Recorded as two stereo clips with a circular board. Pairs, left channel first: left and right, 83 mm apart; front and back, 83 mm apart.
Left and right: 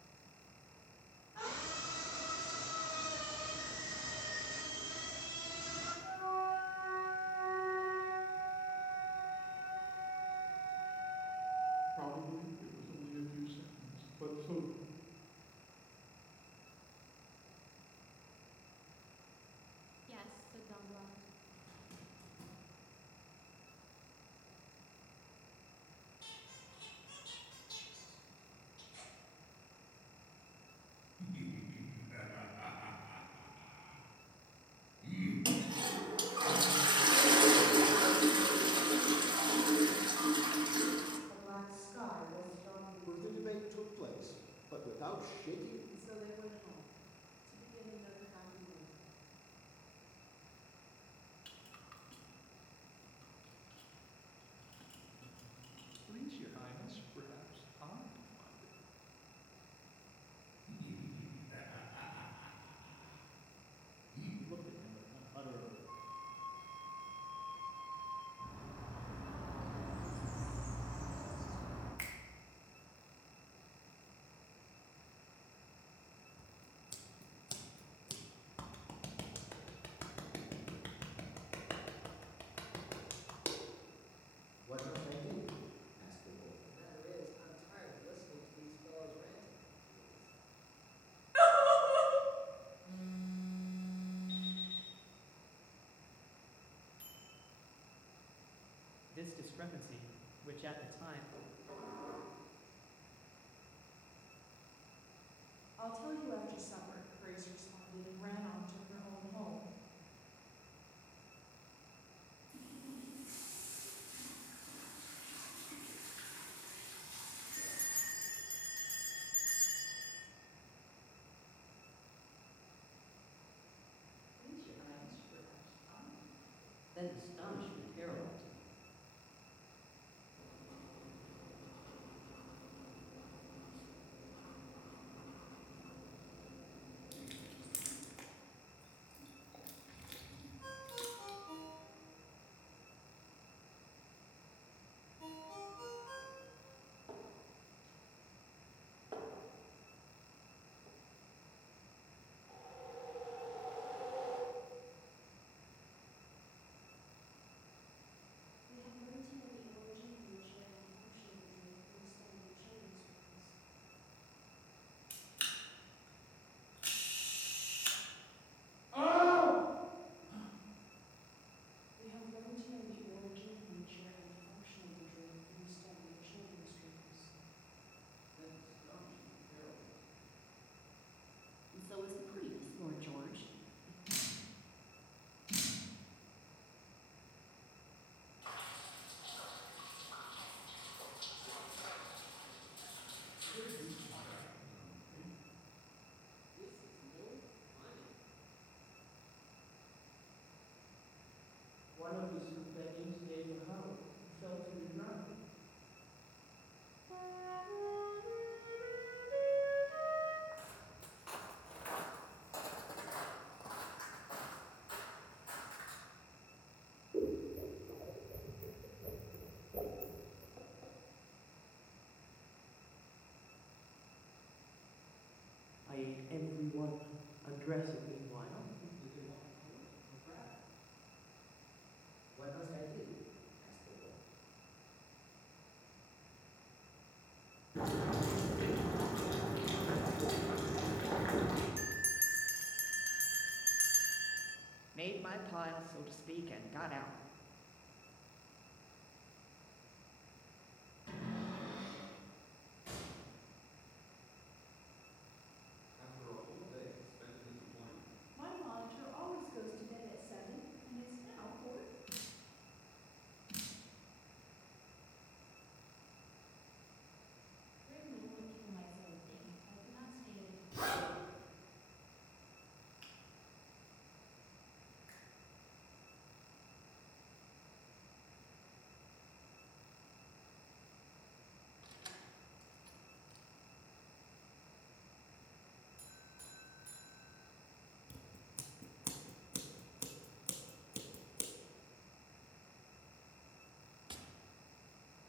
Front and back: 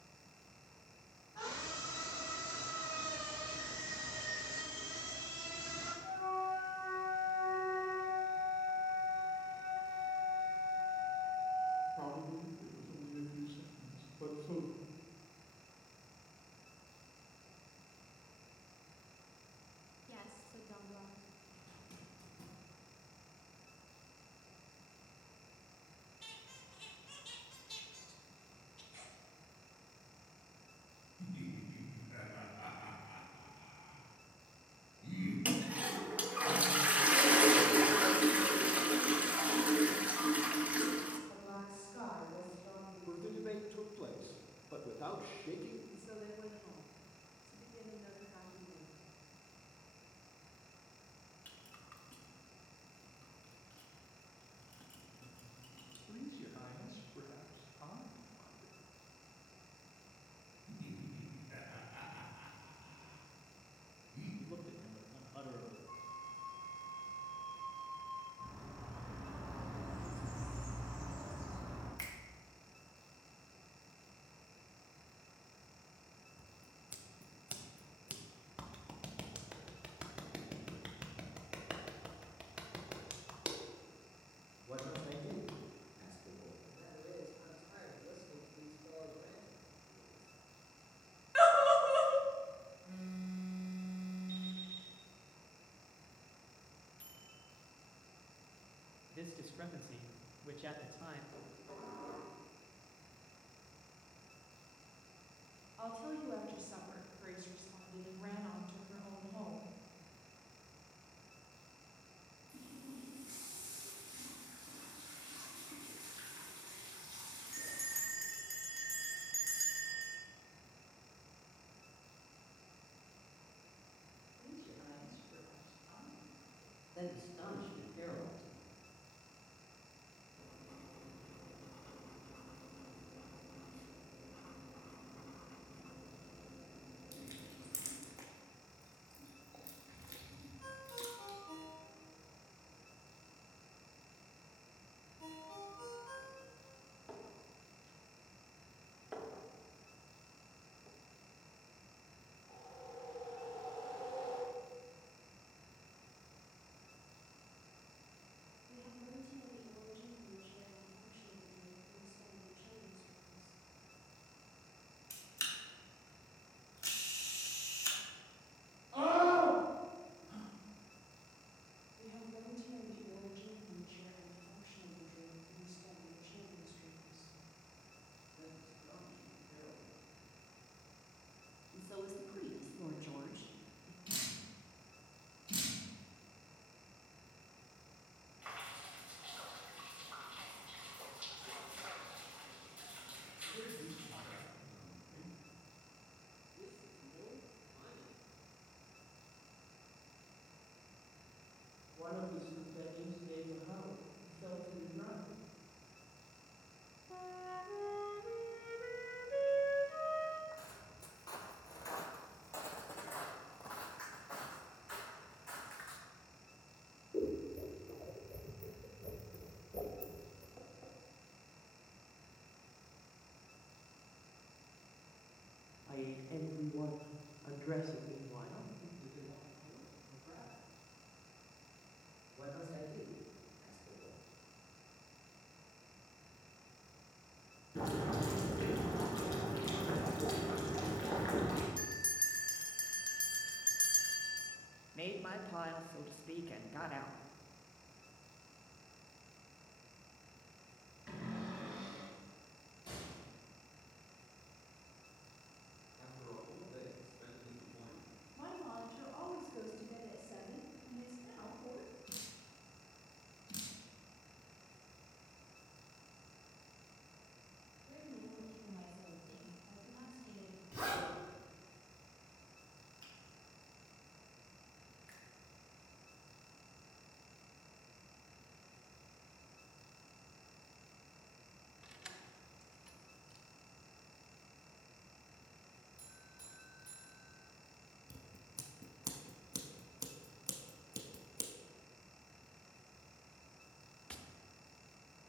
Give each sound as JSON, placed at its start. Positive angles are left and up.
{"t": 1.4, "sound": "a scream", "azimuth_deg": 30, "distance_m": 2.0}
{"t": 6.0, "sound": "a flute", "azimuth_deg": -50, "distance_m": 1.3}
{"t": 12.0, "sound": "a man speaking", "azimuth_deg": -15, "distance_m": 1.4}
{"t": 20.1, "sound": "a woman speaking", "azimuth_deg": -30, "distance_m": 0.7}
{"t": 21.5, "sound": "a zipper", "azimuth_deg": 25, "distance_m": 3.0}
{"t": 26.2, "sound": "a squeak", "azimuth_deg": 85, "distance_m": 1.1}
{"t": 28.9, "sound": "tearing paper", "azimuth_deg": 115, "distance_m": 3.0}
{"t": 31.2, "sound": "laughter", "azimuth_deg": 10, "distance_m": 2.0}
{"t": 35.5, "sound": "a toilet flushing", "azimuth_deg": -110, "distance_m": 0.5}
{"t": 41.3, "sound": "a woman speaking", "azimuth_deg": -10, "distance_m": 2.5}
{"t": 43.1, "sound": "a man speaking", "azimuth_deg": 60, "distance_m": 0.9}
{"t": 45.9, "sound": "a woman speaking", "azimuth_deg": -45, "distance_m": 1.4}
{"t": 51.5, "sound": "a rattle", "azimuth_deg": 30, "distance_m": 0.8}
{"t": 56.1, "sound": "a man speaking", "azimuth_deg": 0, "distance_m": 0.8}
{"t": 60.7, "sound": "laughter", "azimuth_deg": 110, "distance_m": 1.7}
{"t": 64.4, "sound": "a man speaking", "azimuth_deg": -80, "distance_m": 0.7}
{"t": 65.9, "sound": "a flute", "azimuth_deg": -35, "distance_m": 2.5}
{"t": 68.4, "sound": "a bird", "azimuth_deg": 110, "distance_m": 3.0}
{"t": 72.0, "sound": "a finger snap", "azimuth_deg": -35, "distance_m": 0.9}
{"t": 76.4, "sound": "scissors", "azimuth_deg": 110, "distance_m": 0.7}
{"t": 78.6, "sound": "a clap", "azimuth_deg": 120, "distance_m": 0.7}
{"t": 84.7, "sound": "a man speaking", "azimuth_deg": 120, "distance_m": 1.5}
{"t": 86.7, "sound": "a man speaking", "azimuth_deg": 180, "distance_m": 1.8}
{"t": 91.3, "sound": "a scream", "azimuth_deg": -100, "distance_m": 0.7}
{"t": 92.8, "sound": "a phone buzzing", "azimuth_deg": 105, "distance_m": 0.9}
{"t": 94.3, "sound": "an alarm clock", "azimuth_deg": 45, "distance_m": 2.0}
{"t": 97.0, "sound": "a microwave", "azimuth_deg": -50, "distance_m": 0.6}
{"t": 99.1, "sound": "a man speaking", "azimuth_deg": -130, "distance_m": 0.6}
{"t": 101.3, "sound": "dishes clattering", "azimuth_deg": -30, "distance_m": 1.7}
{"t": 105.8, "sound": "a woman speaking", "azimuth_deg": 115, "distance_m": 1.1}
{"t": 112.5, "sound": "a running tap", "azimuth_deg": 150, "distance_m": 2.5}
{"t": 117.5, "sound": "a bell", "azimuth_deg": 90, "distance_m": 1.8}
{"t": 124.4, "sound": "a man speaking", "azimuth_deg": 130, "distance_m": 2.0}
{"t": 127.0, "sound": "a man speaking", "azimuth_deg": -15, "distance_m": 1.7}
{"t": 130.4, "sound": "writing", "azimuth_deg": 70, "distance_m": 0.7}
{"t": 137.1, "sound": "crushing", "azimuth_deg": -170, "distance_m": 1.0}
{"t": 140.6, "sound": "a ringtone", "azimuth_deg": 30, "distance_m": 3.0}
{"t": 147.1, "sound": "a clink", "azimuth_deg": -100, "distance_m": 0.8}
{"t": 152.5, "sound": "a whoosh", "azimuth_deg": -10, "distance_m": 1.5}
{"t": 158.7, "sound": "a woman speaking", "azimuth_deg": 125, "distance_m": 1.1}
{"t": 165.1, "sound": "a camera shutter", "azimuth_deg": 30, "distance_m": 1.1}
{"t": 168.9, "sound": "a scream", "azimuth_deg": 155, "distance_m": 3.0}
{"t": 170.3, "sound": "a gasp", "azimuth_deg": 85, "distance_m": 1.9}
{"t": 172.0, "sound": "a woman speaking", "azimuth_deg": 25, "distance_m": 1.8}
{"t": 178.4, "sound": "a man speaking", "azimuth_deg": 30, "distance_m": 1.6}
{"t": 181.7, "sound": "a woman speaking", "azimuth_deg": 30, "distance_m": 1.0}
{"t": 184.1, "sound": "dripping", "azimuth_deg": 175, "distance_m": 2.0}
{"t": 188.4, "sound": "dripping", "azimuth_deg": 105, "distance_m": 0.7}
{"t": 193.4, "sound": "a man speaking", "azimuth_deg": 130, "distance_m": 3.5}
{"t": 196.5, "sound": "a woman speaking", "azimuth_deg": -135, "distance_m": 1.2}
{"t": 201.9, "sound": "a woman speaking", "azimuth_deg": 150, "distance_m": 2.5}
{"t": 207.1, "sound": "a flute", "azimuth_deg": -75, "distance_m": 0.6}
{"t": 210.5, "sound": "footsteps", "azimuth_deg": -35, "distance_m": 1.0}
{"t": 217.1, "sound": "scissors", "azimuth_deg": -40, "distance_m": 0.6}
{"t": 220.6, "sound": "tapping", "azimuth_deg": -60, "distance_m": 1.3}
{"t": 225.9, "sound": "a woman speaking", "azimuth_deg": 30, "distance_m": 0.9}
{"t": 229.0, "sound": "a man speaking", "azimuth_deg": 160, "distance_m": 2.5}
{"t": 232.3, "sound": "a man speaking", "azimuth_deg": 135, "distance_m": 2.0}
{"t": 237.8, "sound": "boiling", "azimuth_deg": 40, "distance_m": 1.8}
{"t": 241.8, "sound": "a bell", "azimuth_deg": -30, "distance_m": 0.7}
{"t": 244.9, "sound": "a woman speaking", "azimuth_deg": 30, "distance_m": 0.6}
{"t": 251.1, "sound": "a cupboard door", "azimuth_deg": 100, "distance_m": 2.5}
{"t": 252.9, "sound": "a gunshot", "azimuth_deg": 20, "distance_m": 3.0}
{"t": 256.0, "sound": "a man speaking", "azimuth_deg": -5, "distance_m": 1.8}
{"t": 258.4, "sound": "a woman speaking", "azimuth_deg": -30, "distance_m": 1.8}
{"t": 262.1, "sound": "dripping", "azimuth_deg": 15, "distance_m": 0.8}
{"t": 267.9, "sound": "a woman speaking", "azimuth_deg": 180, "distance_m": 2.5}
{"t": 270.7, "sound": "a zipper", "azimuth_deg": 110, "distance_m": 3.0}
{"t": 273.0, "sound": "a finger snap", "azimuth_deg": -165, "distance_m": 2.0}
{"t": 275.1, "sound": "a finger snap", "azimuth_deg": 80, "distance_m": 1.4}
{"t": 281.8, "sound": "keys jangling", "azimuth_deg": -100, "distance_m": 0.6}
{"t": 286.0, "sound": "a buzzer", "azimuth_deg": -30, "distance_m": 1.7}
{"t": 288.1, "sound": "scissors", "azimuth_deg": -150, "distance_m": 0.7}
{"t": 294.1, "sound": "tapping", "azimuth_deg": -75, "distance_m": 0.6}